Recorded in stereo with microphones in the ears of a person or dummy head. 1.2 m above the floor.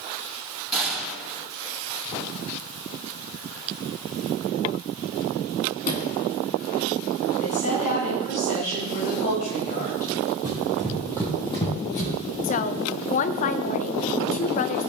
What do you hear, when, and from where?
0.7 s a gunshot: 5° right (ahead or behind), 4 m
5.9 s a sliding door: 50° left (ahead or behind), 2.5 m
7.4 s a woman speaking: 50° left (ahead or behind), 6 m
10.4 s running footsteps: 10° right (ahead or behind), 2.5 m; by 12.2 s 40° left (ahead or behind), 3.5 m
12.4 s a woman speaking: 40° left (ahead or behind), 0.6 m